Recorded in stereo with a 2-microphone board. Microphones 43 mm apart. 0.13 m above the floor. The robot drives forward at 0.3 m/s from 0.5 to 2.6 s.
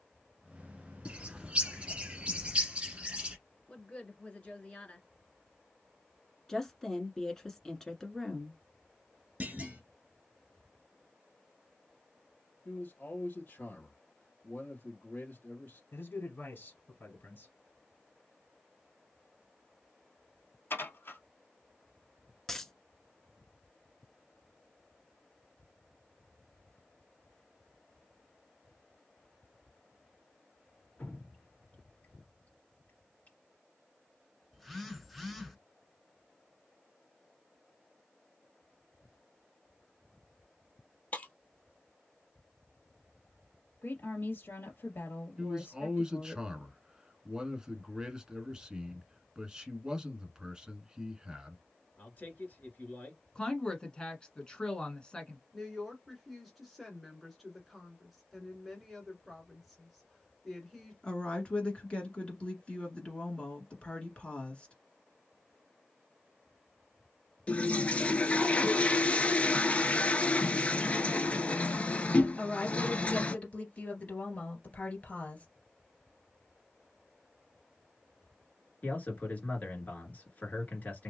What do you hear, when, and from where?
1.1 s a bird: 25° right (ahead or behind), 1.5 m
3.7 s a woman speaking: 30° left (ahead or behind), 1.9 m
6.5 s a woman speaking: 15° left (ahead or behind), 1.2 m
9.4 s a clunk: 30° right (ahead or behind), 0.9 m
12.7 s a man speaking: 40° left (ahead or behind), 1.8 m
15.9 s a man speaking: 50° left (ahead or behind), 2.5 m
20.7 s dishes clattering: 60° left (ahead or behind), 2 m
22.5 s a dropped coin: 15° left (ahead or behind), 0.6 m
31.0 s dripping: 40° left (ahead or behind), 2 m
34.5 s a phone buzzing: centre (ahead or behind), 0.8 m
41.1 s breaking glass: 45° left (ahead or behind), 1.3 m
43.8 s a woman speaking: 55° left (ahead or behind), 2 m
45.4 s a man speaking: 15° right (ahead or behind), 1.2 m
52.0 s a man speaking: 45° left (ahead or behind), 2 m
53.4 s a woman speaking: 25° left (ahead or behind), 1.2 m
55.5 s a woman speaking: centre (ahead or behind), 1.7 m
61.0 s a woman speaking: 30° left (ahead or behind), 1.9 m
67.5 s a toilet flushing: 35° left (ahead or behind), 0.6 m
72.3 s a woman speaking: 35° left (ahead or behind), 2.5 m
78.8 s a man speaking: 40° left (ahead or behind), 2 m